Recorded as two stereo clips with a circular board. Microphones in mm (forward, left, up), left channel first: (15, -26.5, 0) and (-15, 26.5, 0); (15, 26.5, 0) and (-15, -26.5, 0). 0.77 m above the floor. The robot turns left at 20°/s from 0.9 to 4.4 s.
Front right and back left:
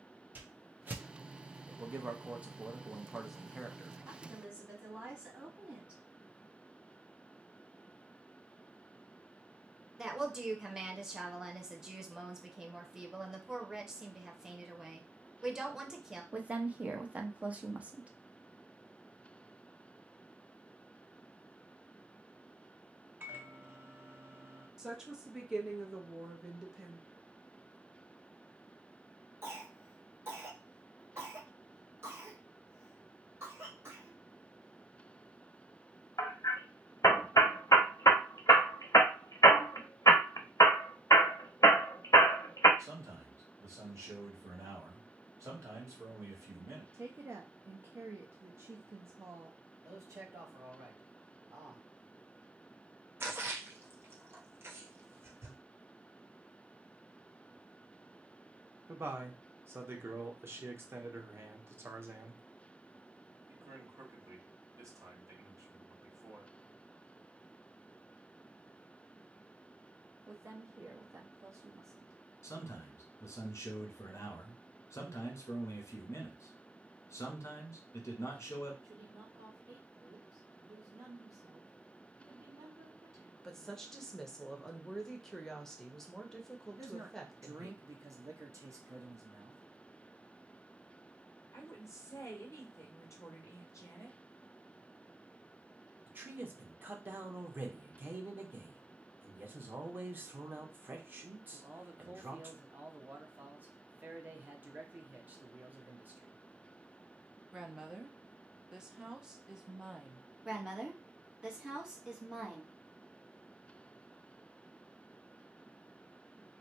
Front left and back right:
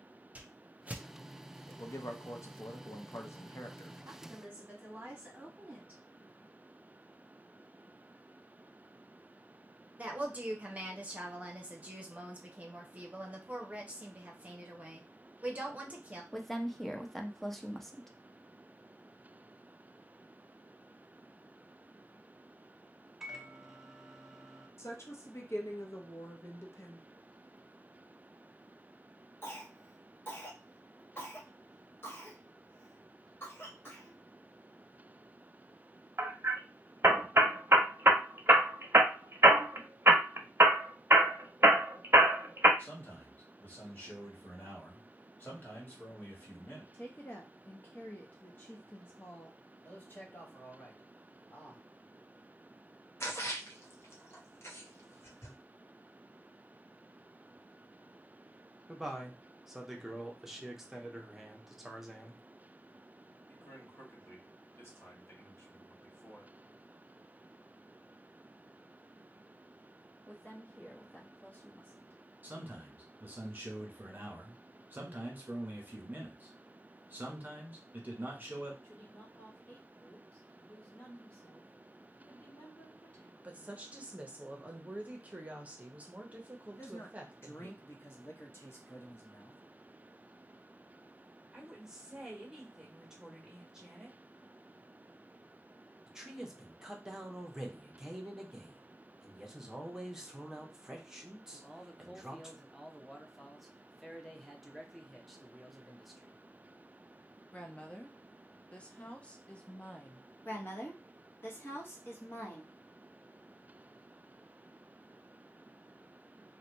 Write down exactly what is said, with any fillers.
Will give our courts a political and partisan character. Elizabeth Eliza, open it. That will do, commanded Chauvelin as the Jew's moans became more feeble and the poor wretch seemed to have fainted away. We don't want to kill. With them here, with them close, you mustn't. Such was the beginning of the War of Independence. Sometimes the sun showed for an hour, sometimes for only a few minutes. Take it up and carry it to the chieftain's hall. Those checked off are all right. Ah. Goodbye, said the girl as she extended her hand to Tarzan. He grinned crookedly, this time thinking she would before. With them here, with them close, you mustn't. Sometimes the sun showed for an hour, sometimes for only a few minutes. Sometimes it did not show up. Should he knock off eight groups, lose none himself, would be number of ten. But such dismissal of unworthy curiosity was more difficult to effect. Drink because liquor tastes good in his mouth. I wouldn't say anything, retorted Aunt Janet. The tree has been cut down already, again and again, and yet has always thrown out fresh shoots. All the coal fields and all the waterfalls Faraday had directly hitched the wheels of industry. Grandmother, this house is mine. Grandmother, this house is mine.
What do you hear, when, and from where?
0.3 s a whoosh: straight behind, 0.5 m; by 1.0 s 175° left, 0.5 m
1.7 s a man speaking: 70° left, 0.6 m; by 4.0 s 25° left, 0.6 m
4.0 s a woman speaking: straight behind, 1.4 m; by 6.0 s 175° left, 1.4 m
10.0 s a woman speaking: 165° right, 0.9 m
16.3 s a woman speaking: 145° left, 0.5 m
23.2 s a microwave: 160° left, 0.6 m
24.8 s a woman speaking: 45° left, 0.7 m
29.4 s a cough: 100° left, 1.6 m
36.2 s hammering: 70° right, 0.7 m
42.8 s a man speaking: 110° left, 1.9 m
46.9 s a woman speaking: 105° left, 0.6 m
49.8 s a man speaking: 110° left, 1.9 m
53.2 s a splash: 90° left, 0.9 m
58.9 s a man speaking: 160° left, 0.8 m
63.5 s a man speaking: 105° left, 1.5 m
70.3 s a woman speaking: 115° left, 1.1 m
72.4 s a man speaking: 70° right, 1.2 m
78.8 s a woman speaking: 120° left, 1.4 m
83.4 s a woman speaking: 135° right, 0.8 m
86.7 s a man speaking: 105° left, 1.0 m
91.5 s a woman speaking: 45° right, 1.0 m
96.1 s a man speaking: 165° left, 0.9 m
101.5 s a man speaking: 155° left, 0.8 m
107.5 s a woman speaking: 70° left, 0.5 m
110.5 s a woman speaking: 50° left, 1.2 m